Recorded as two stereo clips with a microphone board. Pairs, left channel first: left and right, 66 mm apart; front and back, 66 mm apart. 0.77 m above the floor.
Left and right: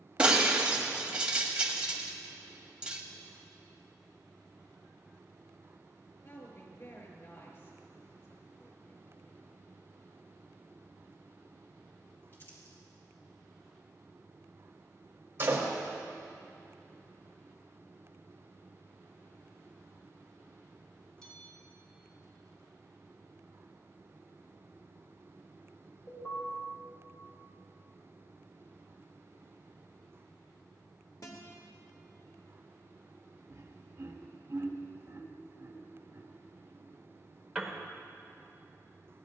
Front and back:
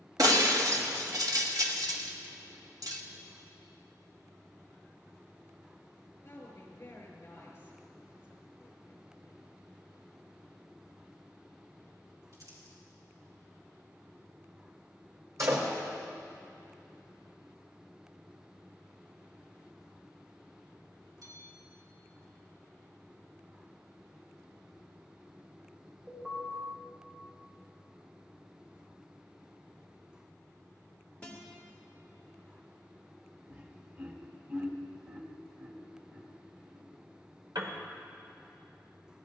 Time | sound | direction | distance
0.2 | breaking glass | 165° right | 1.3 m
6.2 | a woman speaking | 45° left | 5 m
12.3 | crumpling | 150° left | 5 m
15.4 | a door slam | 145° right | 2.5 m
21.2 | a bell | 170° left | 3 m
26.1 | an alarm | 120° left | 6.5 m
31.2 | a guitar | 70° left | 2 m
33.5 | laughter | 130° right | 2.5 m
37.5 | a piano | 175° right | 1.6 m